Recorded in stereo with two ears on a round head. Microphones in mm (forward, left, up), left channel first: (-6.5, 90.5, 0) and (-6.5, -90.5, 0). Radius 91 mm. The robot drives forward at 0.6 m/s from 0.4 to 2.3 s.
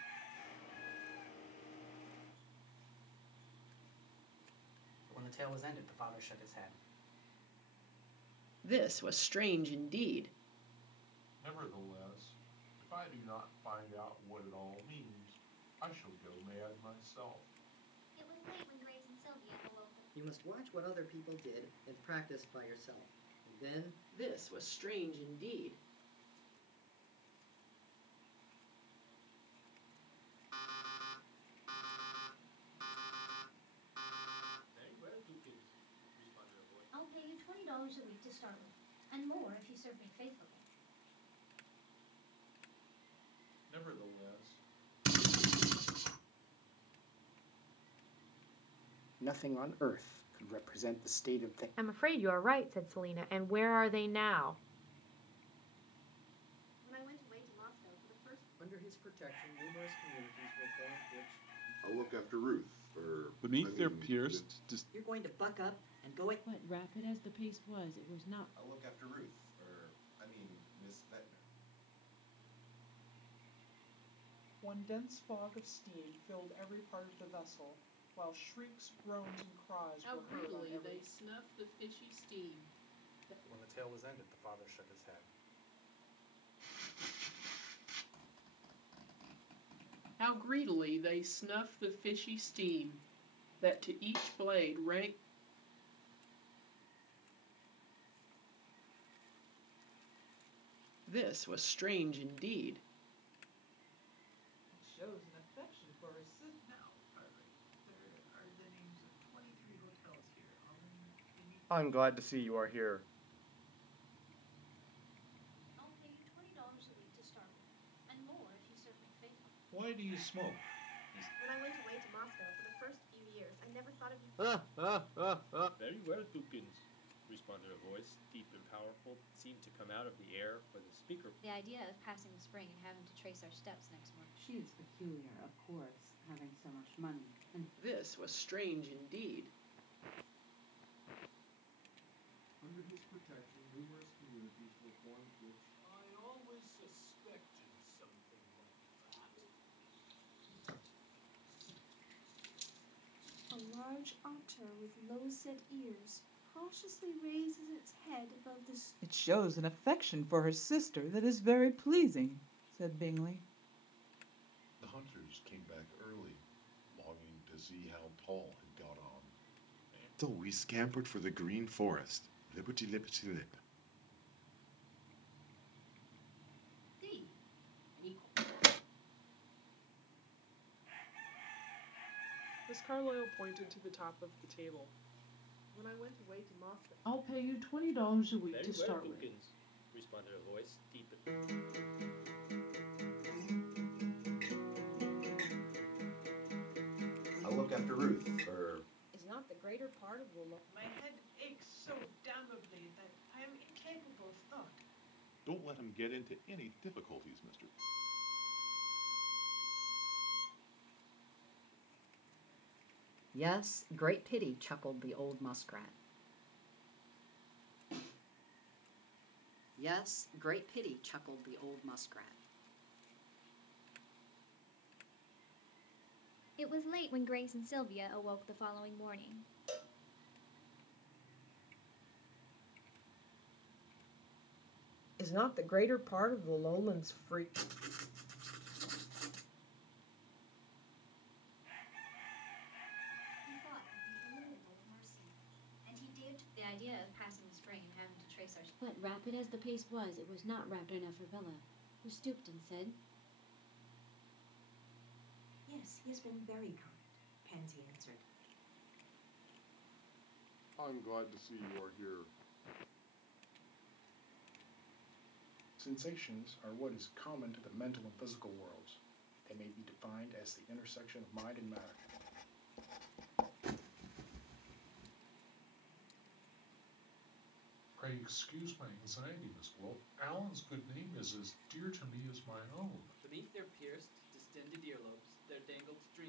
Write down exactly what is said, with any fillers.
When the tale was ended, the father shook his head. This was strange indeed. Nevertheless, if I do not find out what it all means, I shall go mad myself. It was late when Grace and Sylvia awoke. You must watch what other people did and practice by yourself. And then... This was strange indeed. Very well, two kids, responded the boy. I'll pay you twenty dollars a week to start with, and more if you serve me faithfully. Nevertheless... Nothing on earth could represent the state of things. I'm afraid you are right, said Selena. And where are they now? When I went away to Moscow for the first... Under his protection, numerous communities were formed which... I'll look after Ruth, or... Beneath I mean, their pierced... Dis- You're going to buck up and go... But rapid as the pace was, it was not... I'll look after Ruth, or... I mean, Miss Vecna. One dense fog of steam filled every part of the vessel, while shrieks, groans, and cries How were heard on every... they snuffed the fishy steam. When the tale was ended, the father shook his head. How greedily they snuffed the fishy steam, that to each blade rank... This was strange indeed. It shows an affection for her sister. Now, Harley, there are the names of twenty-three hotels here. I'm glad to see you are here. I'll pay you twenty dollars a week to start with, and more if you serve me faithfully. Why do you smoke? When I went away to Moscow for the first few years, I never thought of you... Ah, ah, ah, ah. Very well, Dukins, responded a voice, deep and powerful, that seemed to come out of the air for the speaker. The idea of passing the spring and having to trace our steps next morning. She is peculiar, of course, having so much money. And this was strange indeed. Under his protection, numerous communities were formed which... I always suspected something like that. A large otter with low-set ears cautiously raises its head above the... S- it shows an affection for her sister that is very pleasing, said Bingley. The hunters came back early, longing to see how Paul had got on. And so we scampered for the green forest, lippity-lippity-lip. D. Equal. Miss Carlyle pointed to the top of the table. When I went away to Moscow... I'll pay you twenty dollars a week Very to well, start Dukins, with. Responded a voice, deep and... I'll look after Ruth, or... Is not the greater part of the... Lo- My head aches so damnably that I am incapable of thought. Don't let him get into any difficulties, mister. Yes, great pity, chuckled the old muskrat. Yes, great pity, chuckled the old muskrat. It was late when Grace and Sylvia awoke the following morning. Is not the greater part of the lowlands free? The idea of passing the spring and having to trace our... But rapid as the pace was, it was not rapid enough for Bella, who stooped and said... Yes, he has been very kind, Pansy answered. I'm glad to see you are here. Sensations are what is common to the mental and physical worlds. They may be defined as the intersection of mind and matter. Pray excuse my anxiety, Miss Gwilt. Alan's good name is as dear to me as my own. Beneath their pierced, distended earlobes, there dangled strings.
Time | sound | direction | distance
5.1 | a man speaking | 25° right (ahead or behind) | 4 m
8.6 | a woman speaking | 35° right (ahead or behind) | 0.9 m
11.4 | a man speaking | 20° right (ahead or behind) | 6 m
18.2 | a woman speaking | 75° right (ahead or behind) | 4.5 m
20.1 | a man speaking | 60° right (ahead or behind) | 2.5 m
24.1 | a woman speaking | 35° right (ahead or behind) | 6 m
30.5 | an alarm clock | 20° right (ahead or behind) | 2.5 m
34.8 | a man speaking | 75° right (ahead or behind) | 4 m
36.9 | a woman speaking | 65° right (ahead or behind) | 4.5 m
43.7 | a man speaking | 75° right (ahead or behind) | 4 m
45.0 | a drill | 80° right | 1.8 m
49.2 | a man speaking | 15° left (ahead or behind) | 0.8 m
51.8 | a woman speaking | 5° right (ahead or behind) | 0.5 m
56.8 | a woman speaking | 45° right (ahead or behind) | 7 m
58.6 | a man speaking | centre (ahead or behind) | 3.5 m
61.8 | a man speaking | 70° right (ahead or behind) | 1.3 m
63.4 | a man speaking | 25° right (ahead or behind) | 0.5 m
64.9 | a man speaking | 60° right (ahead or behind) | 2.5 m
66.5 | a woman speaking | 30° left (ahead or behind) | 0.5 m
68.6 | a man speaking | 55° right (ahead or behind) | 3.5 m
74.6 | a woman speaking | 15° left (ahead or behind) | 1.3 m
80.0 | a woman speaking | 25° right (ahead or behind) | 1.8 m
83.4 | a man speaking | 15° right (ahead or behind) | 2 m
86.6 | crumpling | 60° right (ahead or behind) | 1.2 m
88.1 | a zipper | 30° right (ahead or behind) | 4 m
90.2 | a woman speaking | 40° right (ahead or behind) | 1.3 m
94.2 | a snare drum | 20° left (ahead or behind) | 1.0 m
101.1 | a woman speaking | 35° right (ahead or behind) | 0.8 m
104.7 | a woman speaking | centre (ahead or behind) | 2.5 m
106.6 | a man speaking | 50° right (ahead or behind) | 7.5 m
111.7 | a man speaking | 10° right (ahead or behind) | 0.6 m
115.8 | a woman speaking | 65° right (ahead or behind) | 5 m
119.7 | a man speaking | 40° right (ahead or behind) | 1.9 m
121.4 | a woman speaking | 70° right (ahead or behind) | 1.6 m
124.4 | laughter | 20° right (ahead or behind) | 0.5 m
125.8 | a man speaking | 35° left (ahead or behind) | 0.7 m
131.4 | a woman speaking | centre (ahead or behind) | 1.5 m
134.4 | a woman speaking | 5° right (ahead or behind) | 1.4 m
137.8 | a woman speaking | 50° right (ahead or behind) | 1.5 m
142.6 | a man speaking | 10° right (ahead or behind) | 5.5 m
145.8 | a man speaking | 30° right (ahead or behind) | 6 m
149.1 | crushing | 70° right (ahead or behind) | 4 m
153.5 | a woman speaking | 10° right (ahead or behind) | 1.5 m
159.0 | a woman speaking | 15° right (ahead or behind) | 0.6 m
164.8 | a man speaking | 30° right (ahead or behind) | 2 m
170.2 | a man speaking | 40° right (ahead or behind) | 0.7 m
177.0 | a woman speaking | 60° right (ahead or behind) | 5.5 m
178.4 | a door slam | 55° right (ahead or behind) | 0.6 m
182.7 | a woman speaking | 5° right (ahead or behind) | 1.0 m
185.7 | a woman speaking | 25° right (ahead or behind) | 1.1 m
187.1 | a woman speaking | 20° left (ahead or behind) | 1.4 m
188.5 | a man speaking | 45° left (ahead or behind) | 0.8 m
191.3 | a guitar | 40° right (ahead or behind) | 5.5 m
197.4 | a man speaking | centre (ahead or behind) | 2 m
199.1 | a woman speaking | 20° right (ahead or behind) | 1.1 m
200.7 | a woman speaking | 65° right (ahead or behind) | 4 m
205.5 | a man speaking | 35° left (ahead or behind) | 0.7 m
207.8 | a violin | 50° left (ahead or behind) | 1.0 m
213.3 | a woman speaking | 10° right (ahead or behind) | 0.6 m
217.9 | a snare drum | 45° right (ahead or behind) | 5 m
219.8 | a woman speaking | 70° right (ahead or behind) | 1.2 m
226.6 | a woman speaking | 45° left (ahead or behind) | 0.6 m
229.7 | a cowbell | 5° right (ahead or behind) | 1.4 m
235.2 | a woman speaking | 15° left (ahead or behind) | 0.7 m
237.5 | writing | 70° right (ahead or behind) | 1.6 m
243.5 | a woman speaking | 45° right (ahead or behind) | 7 m
246.5 | a woman speaking | 70° right (ahead or behind) | 5 m
248.8 | a woman speaking | 25° right (ahead or behind) | 1.5 m
255.7 | a woman speaking | 65° right (ahead or behind) | 2.5 m
260.8 | a man speaking | 25° left (ahead or behind) | 0.8 m
265.8 | a man speaking | 5° left (ahead or behind) | 1.5 m
271.4 | writing | 45° left (ahead or behind) | 0.6 m
273.6 | a bird | 55° right (ahead or behind) | 1.1 m
278.0 | a man speaking | 20° right (ahead or behind) | 4 m
283.2 | a man speaking | 50° right (ahead or behind) | 2 m